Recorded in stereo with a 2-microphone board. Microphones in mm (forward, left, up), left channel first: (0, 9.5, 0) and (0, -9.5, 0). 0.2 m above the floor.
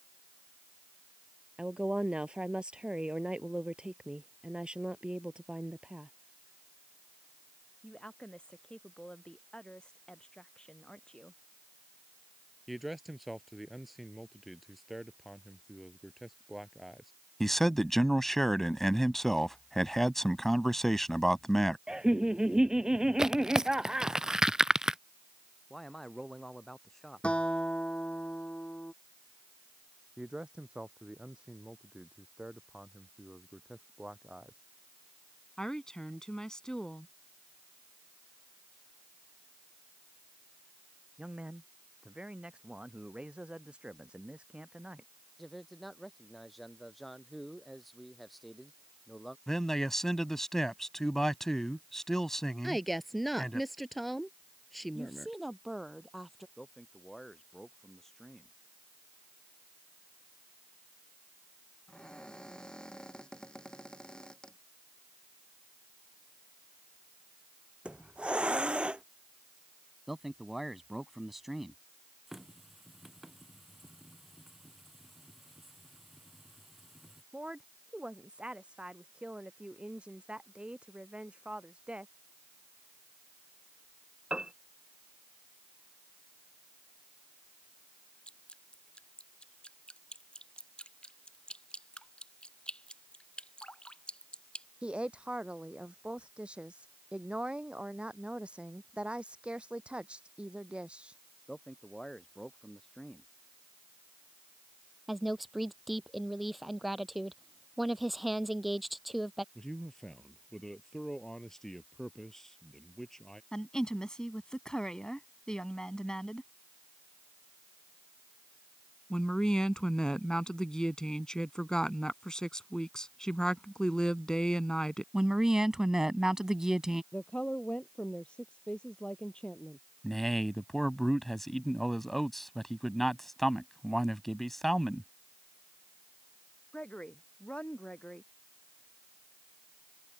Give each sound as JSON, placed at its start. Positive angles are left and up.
{"t": 1.6, "sound": "a woman speaking", "side_deg": -55}
{"t": 7.8, "sound": "a woman speaking", "side_deg": 45}
{"t": 12.7, "sound": "a man speaking", "side_deg": 0}
{"t": 17.4, "sound": "a man speaking", "side_deg": 15}
{"t": 21.9, "sound": "laughter", "side_deg": -35}
{"t": 23.2, "sound": "tearing paper", "side_deg": -25}
{"t": 25.7, "sound": "a man speaking", "side_deg": 15}
{"t": 27.2, "sound": "a guitar", "side_deg": 85}
{"t": 30.2, "sound": "a man speaking", "side_deg": -60}
{"t": 35.6, "sound": "a woman speaking", "side_deg": 35}
{"t": 41.2, "sound": "a man speaking", "side_deg": -75}
{"t": 45.4, "sound": "a man speaking", "side_deg": -5}
{"t": 49.5, "sound": "a man speaking", "side_deg": 20}
{"t": 52.6, "sound": "a woman speaking", "side_deg": 10}
{"t": 55.0, "sound": "a woman speaking", "side_deg": -5}
{"t": 56.6, "sound": "a man speaking", "side_deg": 15}
{"t": 61.9, "sound": "a cupboard door", "side_deg": 40}
{"t": 67.8, "sound": "a hiss", "side_deg": -65}
{"t": 70.1, "sound": "a man speaking", "side_deg": -10}
{"t": 72.3, "sound": "a running tap", "side_deg": -20}
{"t": 77.3, "sound": "a woman speaking", "side_deg": -75}
{"t": 84.3, "sound": "a piano", "side_deg": -50}
{"t": 88.3, "sound": "dripping", "side_deg": 65}
{"t": 94.8, "sound": "a woman speaking", "side_deg": -75}
{"t": 101.5, "sound": "a man speaking", "side_deg": 30}
{"t": 105.1, "sound": "a woman speaking", "side_deg": -10}
{"t": 109.5, "sound": "a man speaking", "side_deg": 30}
{"t": 113.5, "sound": "a woman speaking", "side_deg": 40}
{"t": 119.1, "sound": "a woman speaking", "side_deg": 35}
{"t": 125.1, "sound": "a woman speaking", "side_deg": -30}
{"t": 127.1, "sound": "a woman speaking", "side_deg": 65}
{"t": 130.0, "sound": "a man speaking", "side_deg": 10}
{"t": 136.7, "sound": "a woman speaking", "side_deg": 80}